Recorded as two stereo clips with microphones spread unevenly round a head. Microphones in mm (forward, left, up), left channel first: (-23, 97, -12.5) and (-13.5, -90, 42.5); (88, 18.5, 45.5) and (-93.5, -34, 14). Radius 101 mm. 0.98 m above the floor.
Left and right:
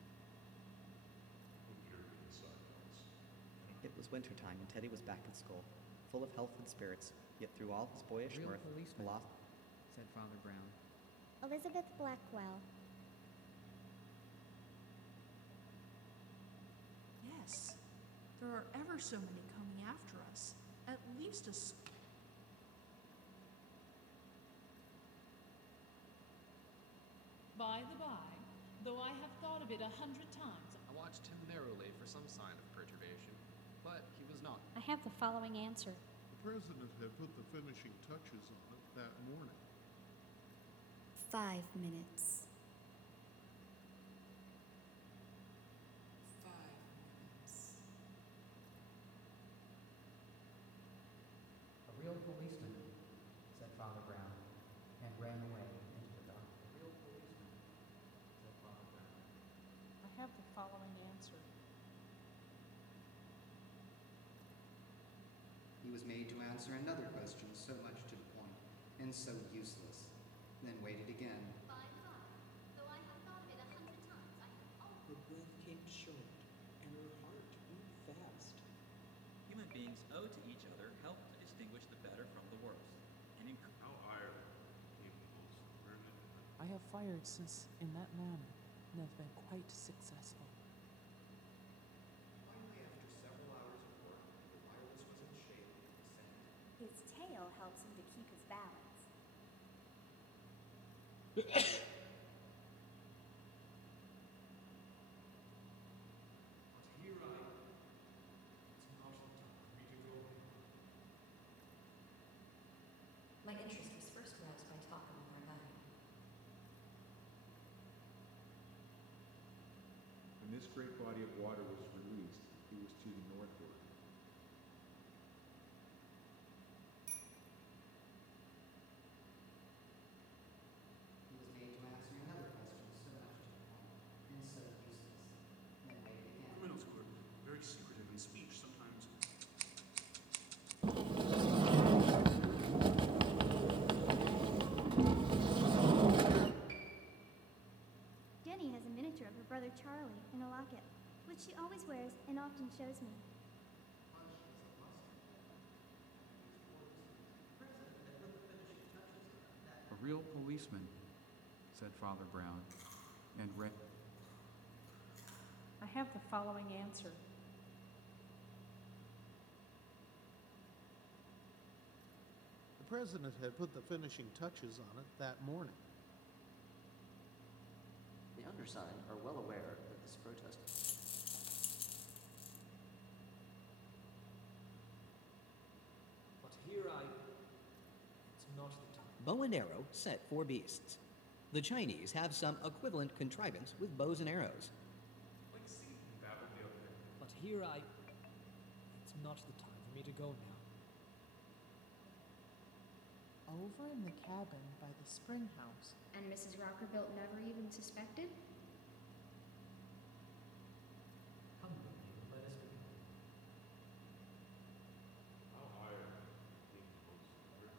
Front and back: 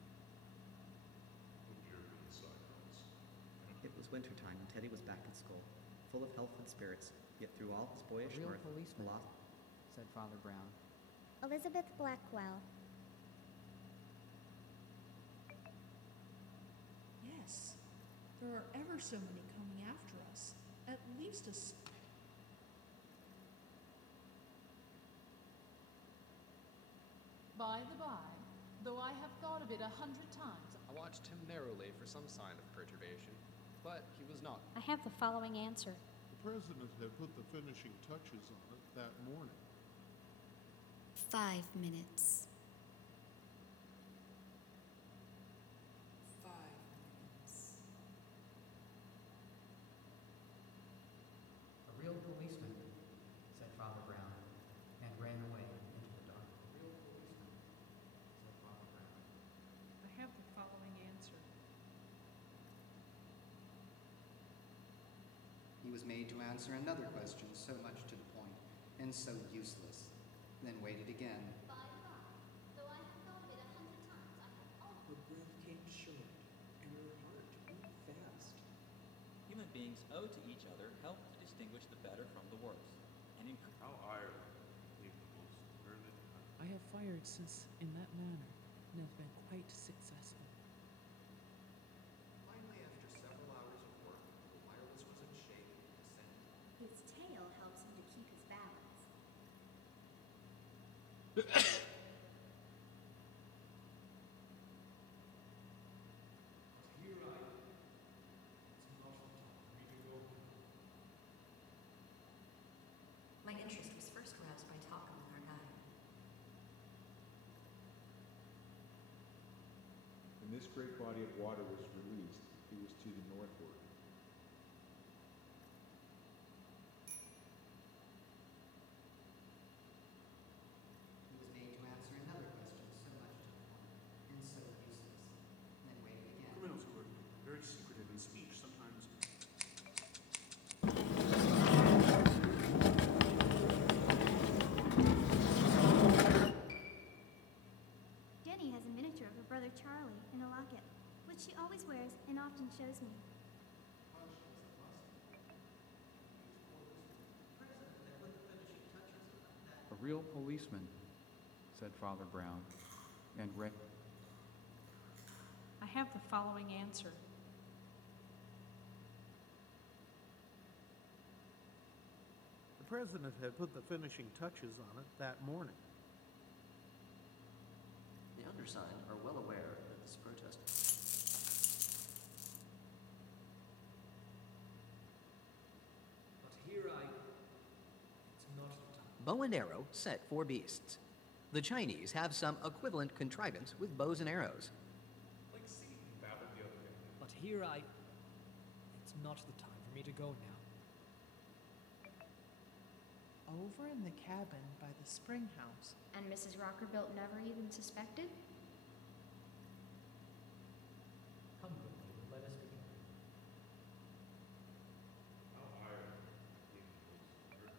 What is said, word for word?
It was wintertime, and Teddy was back in school, full of health and spirits, yet through all his boyish mirth, Maloth, said Father Brown. Elizabeth Blackwell. Yes, there are ever so many coming after us. At least a... By the by, though I have thought of it a hundred times... I watched him narrowly for some sign of perturbation, but he was not. I have the following answer. The president had put the finishing touches on it that morning. Five minutes. Five minutes. A real policeman, said Father Brown, and ran away into the dark. A real policeman, said Father Brown. I have the following answer. He was made to answer another question so much to the point, and so useless, then waited again. By the by, though I have thought of it a hundred times, I have always... Her breath came short, and her heart beat fast. Human beings owe to each other help to distinguish the better from the worse, and in... How iron I have fired since in that manner, and have been quite successful. Finally, after several hours of work, the wireless was in shape and descended. His tail helps him to keep his balance. But here I am. It's not the time for me to go home. My interest was first roused by talk among our guide. When this great body of water was released, it was to the northward. He was made to answer another question so much to him, and so useless. Then waited again. Criminals were very secretive in speech, sometimes. Denny has a miniature of her brother Charlie in a locket, which she always wears and often shows me. A real policeman, said Father Brown, and read. I have the following answer. The president had put the finishing touches on it that morning. The undersigned are well aware that this protest... But here I... It's not the time. Bow and arrow set for beasts. The Chinese have some equivalent contrivance with bows and arrows. Like Satan babbled the other day. But here I... It's not the time for me to go now. Over in the cabin by the spring house. And Missus Rockerbilt never even suspected? Come with me, let us begin. How iron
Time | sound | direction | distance
1.7 | a man speaking | 30° right | 4.5 m
3.8 | a man speaking | 140° right | 1.2 m
8.2 | a man speaking | 90° left | 1.0 m
11.4 | a woman speaking | 20° right | 0.5 m
17.2 | a woman speaking | 120° right | 1.4 m
21.9 | tapping | 50° right | 2 m
27.6 | a woman speaking | 135° left | 1.4 m
30.9 | a man speaking | 75° right | 1.3 m
34.8 | a woman speaking | 30° right | 0.7 m
36.3 | a man speaking | 75° left | 0.8 m
41.2 | a woman speaking | 5° right | 0.7 m
46.2 | a woman speaking | 65° right | 4 m
51.9 | a man speaking | 20° left | 5.5 m
56.6 | a man speaking | straight ahead | 5 m
60.0 | a woman speaking | 160° left | 1.4 m
65.8 | a man speaking | 60° left | 3 m
71.7 | a woman speaking | 95° right | 4.5 m
75.1 | a woman speaking | 150° left | 2.5 m
79.5 | a man speaking | 50° right | 1.8 m
83.8 | a man speaking | 95° left | 2.5 m
86.6 | a woman speaking | 170° right | 0.7 m
92.5 | a man speaking | 50° left | 4.5 m
96.8 | a woman speaking | 170° left | 2 m
101.4 | a sneeze | 35° left | 1.0 m
106.7 | a man speaking | 120° right | 7.5 m
113.4 | a woman speaking | 25° left | 5 m
120.4 | a man speaking | 45° right | 1.7 m
127.1 | a bicycle bell | 140° right | 3.5 m
131.3 | a man speaking | 20° left | 9.5 m
136.5 | a man speaking | 85° right | 4 m
139.2 | scissors | 80° right | 1.1 m
140.8 | a sliding door | 15° right | 0.8 m
146.7 | a piano | 55° right | 4 m
148.4 | a woman speaking | 5° left | 1.4 m
153.9 | a man speaking | 75° left | 7.5 m
157.5 | a man speaking | straight ahead | 9.5 m
159.9 | a man speaking | 70° right | 1.2 m
162.7 | chewing | 170° left | 9 m
165.8 | a woman speaking | 15° left | 1.5 m
172.8 | a man speaking | 160° right | 0.6 m
178.4 | a man speaking | 10° left | 2.5 m
180.7 | a rattle | 30° left | 0.6 m
186.4 | a man speaking | 160° left | 3.5 m
189.2 | a man speaking | 110° left | 0.6 m
195.5 | a man speaking | 65° left | 5 m
197.2 | a man speaking | 70° left | 0.9 m
203.5 | a woman speaking | 60° left | 1.1 m
206.1 | a woman speaking | 55° left | 1.9 m
211.6 | a man speaking | 70° right | 4.5 m
215.5 | a man speaking | 150° left | 3 m